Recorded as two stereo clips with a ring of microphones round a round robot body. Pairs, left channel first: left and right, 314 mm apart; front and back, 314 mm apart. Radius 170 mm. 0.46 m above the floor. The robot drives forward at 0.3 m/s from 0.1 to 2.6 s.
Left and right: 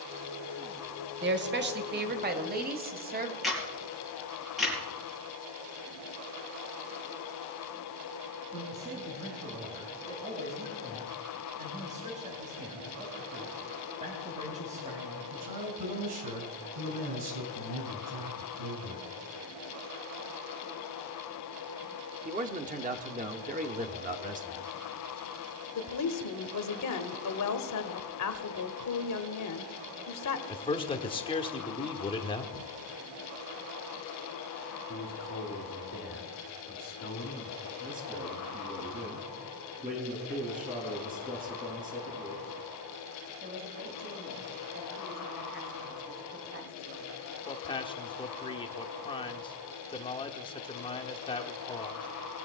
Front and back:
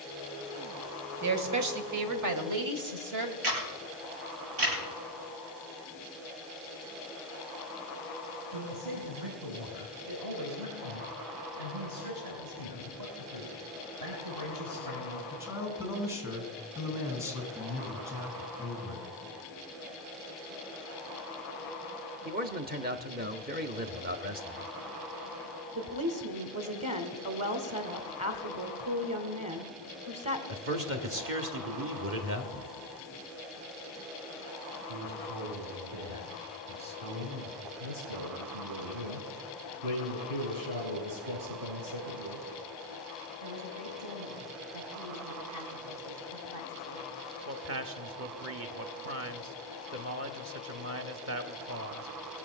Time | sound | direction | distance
1.2 | a woman speaking | 145° right | 1.6 m
3.4 | a camera shutter | straight behind | 5.5 m
8.5 | a man speaking | 160° right | 3 m
15.3 | a man speaking | 100° right | 5 m
22.2 | a man speaking | 140° right | 0.8 m
25.8 | a woman speaking | 110° left | 1.2 m
30.5 | a man speaking | 155° left | 1.3 m
34.9 | a man speaking | 150° left | 3 m
37.8 | a man speaking | 155° right | 5.5 m
43.4 | a woman speaking | 140° right | 4.5 m
47.5 | a man speaking | 160° left | 0.9 m